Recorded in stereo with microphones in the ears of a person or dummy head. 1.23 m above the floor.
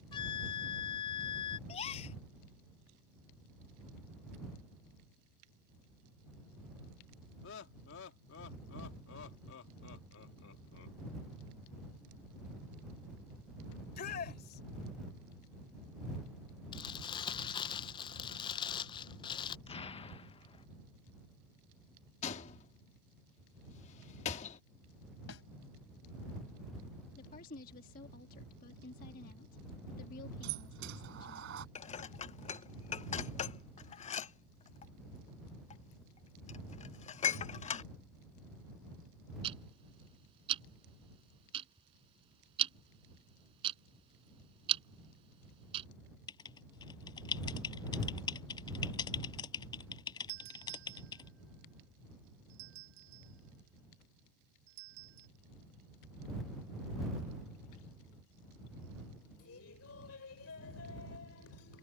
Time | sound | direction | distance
0.1 | a flute | 30° left (ahead or behind) | ?
1.7 | a gasp | 40° left (ahead or behind) | ?
7.4 | laughter | 65° left (ahead or behind) | ?
13.8 | a shout | 50° left (ahead or behind) | ?
16.7 | crumpling | 30° left (ahead or behind) | ?
19.7 | an explosion | 30° left (ahead or behind) | ?
22.2 | a door slam | 40° left (ahead or behind) | ?
25.3 | a snare drum | 80° left | ?
27.2 | a woman speaking | 50° left (ahead or behind) | ?
30.4 | a sliding door | 70° right (ahead or behind) | ?
31.8 | dishes clattering | 35° left (ahead or behind) | ?
39.4 | ticking | 35° right (ahead or behind) | ?
46.3 | writing | 30° left (ahead or behind) | ?
50.3 | a doorbell | 65° right (ahead or behind) | ?
59.4 | laughter | 85° left | ?